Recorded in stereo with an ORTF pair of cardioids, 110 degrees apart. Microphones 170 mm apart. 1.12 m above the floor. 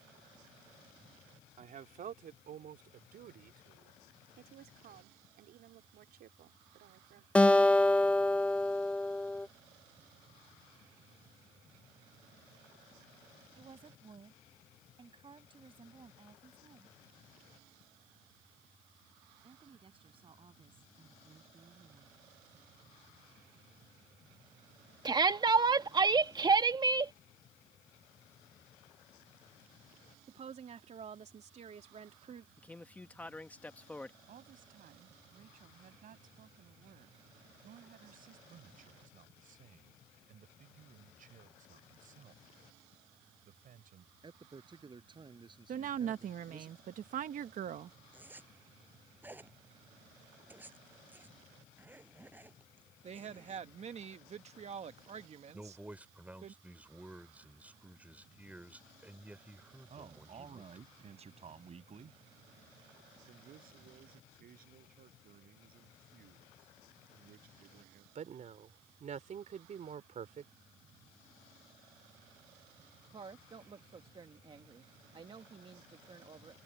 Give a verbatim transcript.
I have felt it almost a duty to... Reggie was calm, and even looked more cheerful, but only for a It was of wood, and carved to resemble an elephant's head. Anthony Dexter saw all this in a great deal of wonder. Ten dollars? Are you kidding me? Supposing, after all, this mysterious rent proved... Came a few tottering steps forward. All this time, Rachel had not spoken a word, nor had her sister. Furniture was not the same, and the figure in the chair was not himself. The phantom... At the particular time this is... So now nothing remains but to find your girl. They had had many vitriolic arguments. No voice pronounced but... these words in Scrooge's ears, and yet he heard them. Oh, when all he right, answered Tom weakly. And this was occasional heart-burnings and feuds, in which Abraham... But no, nothing could be more perfect. Horace, don't look so stern and angry. I know he means to turn over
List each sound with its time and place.
1.6 s a man speaking: 50° right; by 4.0 s 65° right
4.4 s a woman speaking: 65° right
7.3 s a guitar: 5° left
13.6 s a woman speaking: 30° right
19.4 s a woman speaking: 30° right
25.1 s a shout: 25° right
30.3 s a woman speaking: 40° right
32.6 s a man speaking: 10° left
34.3 s a woman speaking: 55° right
38.5 s a man speaking: 55° right
44.2 s a man speaking: 30° right
45.7 s a woman speaking: 55° right
48.1 s a zipper: 10° right
53.0 s a woman speaking: 40° right
55.5 s a man speaking: 10° right
59.9 s a man speaking: 40° right
63.3 s a man speaking: 60° right
68.2 s a woman speaking: 45° right
73.1 s a woman speaking: 30° right